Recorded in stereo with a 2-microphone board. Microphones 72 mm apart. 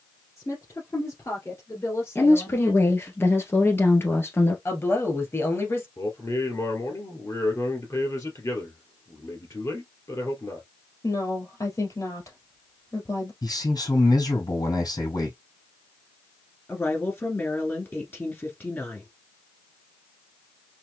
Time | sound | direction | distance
0.4 | a woman speaking | 45° left (ahead or behind) | 2.5 m
2.1 | a woman speaking | 35° left (ahead or behind) | 1.6 m
4.7 | a woman speaking | 40° left (ahead or behind) | 2 m
6.0 | a man speaking | 50° left (ahead or behind) | 2.5 m
11.0 | a woman speaking | 50° left (ahead or behind) | 2.5 m
13.4 | a man speaking | 65° left (ahead or behind) | 3.5 m
16.7 | a woman speaking | 30° left (ahead or behind) | 1.3 m